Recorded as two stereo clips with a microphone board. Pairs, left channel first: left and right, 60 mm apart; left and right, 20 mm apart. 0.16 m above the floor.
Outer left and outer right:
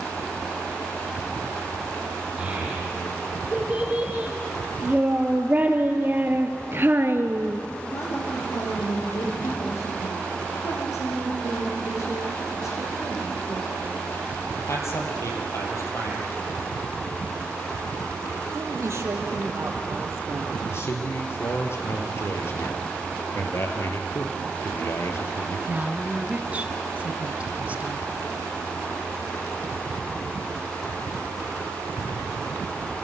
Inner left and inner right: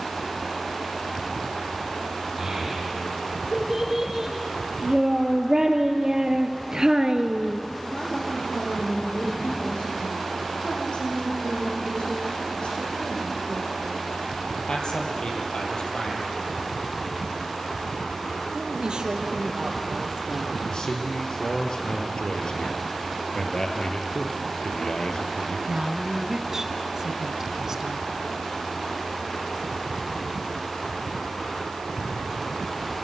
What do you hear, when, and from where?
2.4 s a child speaking: 20° right (ahead or behind), 4 m; by 7.6 s 45° right (ahead or behind), 1.3 m
7.9 s a woman speaking: 55° left (ahead or behind), 7.5 m
14.7 s a man speaking: 50° left (ahead or behind), 4.5 m
18.5 s a woman speaking: 50° right (ahead or behind), 3.5 m
20.5 s a man speaking: 45° left (ahead or behind), 3.5 m
25.7 s a woman speaking: 25° right (ahead or behind), 1.5 m
32.0 s a thud: 75° left (ahead or behind), 4.5 m